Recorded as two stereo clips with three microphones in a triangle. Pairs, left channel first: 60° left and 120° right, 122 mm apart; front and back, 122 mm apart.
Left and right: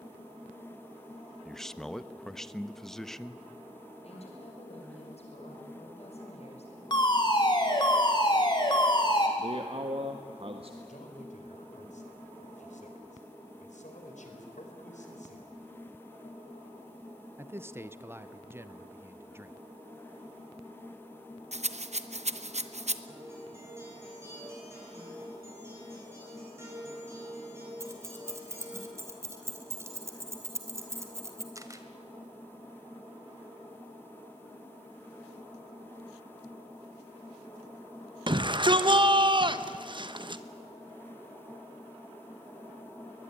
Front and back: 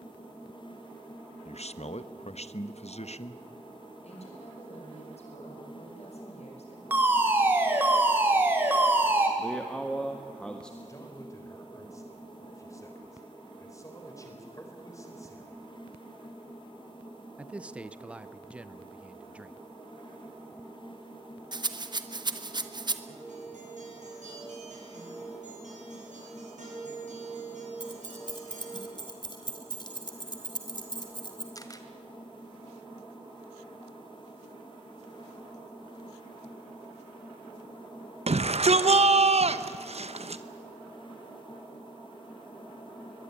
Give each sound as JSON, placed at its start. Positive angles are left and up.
{"t": 1.4, "sound": "a man speaking", "azimuth_deg": -25, "distance_m": 0.8}
{"t": 4.0, "sound": "a woman speaking", "azimuth_deg": 30, "distance_m": 6.0}
{"t": 6.9, "sound": "a fire alarm", "azimuth_deg": 110, "distance_m": 3.5}
{"t": 9.4, "sound": "a man speaking", "azimuth_deg": -85, "distance_m": 1.5}
{"t": 10.9, "sound": "a man speaking", "azimuth_deg": 65, "distance_m": 4.0}
{"t": 17.4, "sound": "a man speaking", "azimuth_deg": -120, "distance_m": 0.6}
{"t": 21.5, "sound": "a rattle", "azimuth_deg": -130, "distance_m": 1.0}
{"t": 23.1, "sound": "a guitar", "azimuth_deg": 170, "distance_m": 7.5}
{"t": 27.8, "sound": "keys jangling", "azimuth_deg": -55, "distance_m": 2.5}
{"t": 31.6, "sound": "a camera shutter", "azimuth_deg": -60, "distance_m": 1.8}
{"t": 38.3, "sound": "a shout", "azimuth_deg": -160, "distance_m": 1.1}